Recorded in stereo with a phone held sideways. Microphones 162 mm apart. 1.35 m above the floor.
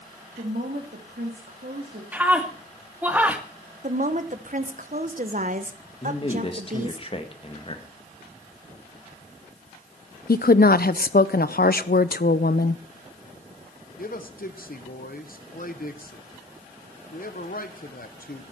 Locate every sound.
0.4 s a woman speaking: 70° right (ahead or behind), 2 m
2.1 s a scream: 10° right (ahead or behind), 2 m
3.8 s a woman speaking: 50° right (ahead or behind), 1.1 m
6.0 s a man speaking: 35° left (ahead or behind), 1.6 m
10.3 s a woman speaking: 70° left (ahead or behind), 0.6 m
14.0 s a man speaking: 65° left (ahead or behind), 1.2 m